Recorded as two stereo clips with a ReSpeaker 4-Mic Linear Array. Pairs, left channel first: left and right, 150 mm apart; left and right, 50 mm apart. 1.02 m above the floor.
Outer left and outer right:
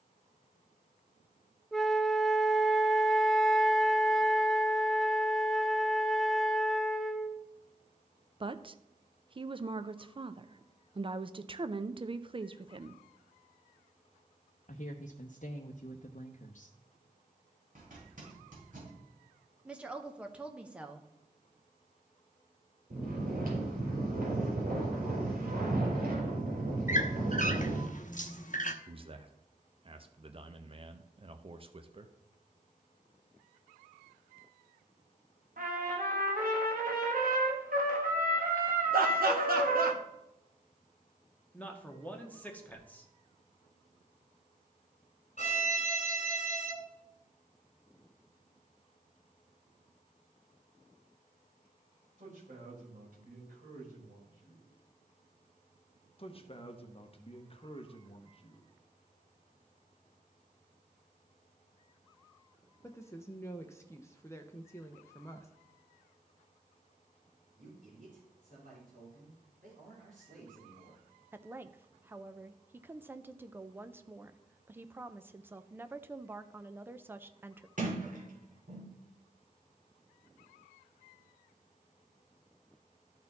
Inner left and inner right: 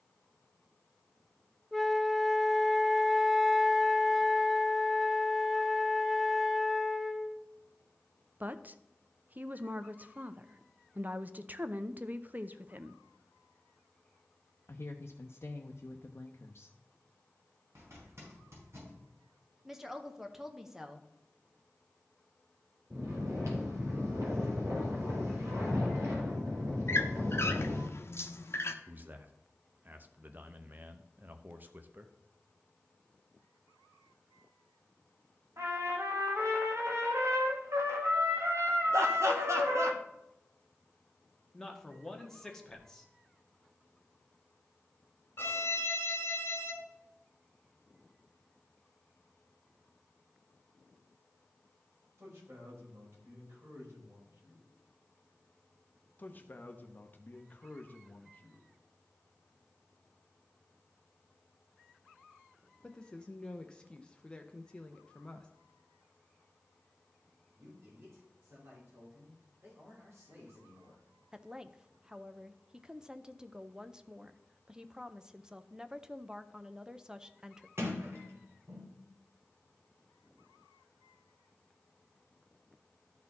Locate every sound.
1.7 s a flute: centre (ahead or behind), 0.5 m
8.4 s a woman speaking: 35° right (ahead or behind), 0.5 m
14.7 s a woman speaking: 55° left (ahead or behind), 0.7 m
17.8 s a zipper: 60° right (ahead or behind), 4.5 m
19.6 s a woman speaking: 10° right (ahead or behind), 1.0 m
22.9 s snoring: 70° right (ahead or behind), 4.5 m
26.9 s a squeak: 60° left (ahead or behind), 0.8 m
28.9 s a man speaking: 40° right (ahead or behind), 0.7 m
35.6 s a trumpet: 70° right (ahead or behind), 1.5 m
38.9 s laughter: 75° right (ahead or behind), 1.7 m
41.5 s a man speaking: 10° left (ahead or behind), 1.5 m
45.4 s a violin: 55° left (ahead or behind), 1.8 m
52.2 s a man speaking: 60° right (ahead or behind), 4.5 m
56.2 s a man speaking: 40° left (ahead or behind), 1.0 m
62.8 s a woman speaking: 20° left (ahead or behind), 0.7 m
67.6 s a man speaking: 60° right (ahead or behind), 3 m
71.3 s a woman speaking: 15° right (ahead or behind), 0.5 m
77.8 s a sliding door: 60° right (ahead or behind), 2.5 m